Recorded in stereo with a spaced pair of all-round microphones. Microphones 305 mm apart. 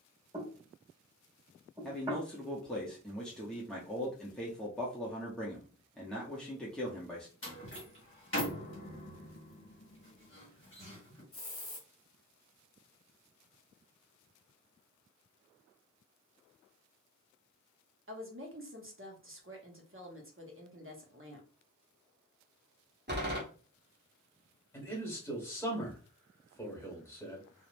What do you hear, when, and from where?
0.3 s knocking: 15° right (ahead or behind), 1.1 m
1.9 s a man speaking: 5° left (ahead or behind), 0.6 m
7.4 s a door slam: 40° left (ahead or behind), 1.1 m
11.3 s a hiss: 45° left (ahead or behind), 0.8 m
18.1 s a woman speaking: 40° right (ahead or behind), 0.7 m
23.1 s a door slam: 30° right (ahead or behind), 0.9 m
24.7 s a man speaking: 10° left (ahead or behind), 1.2 m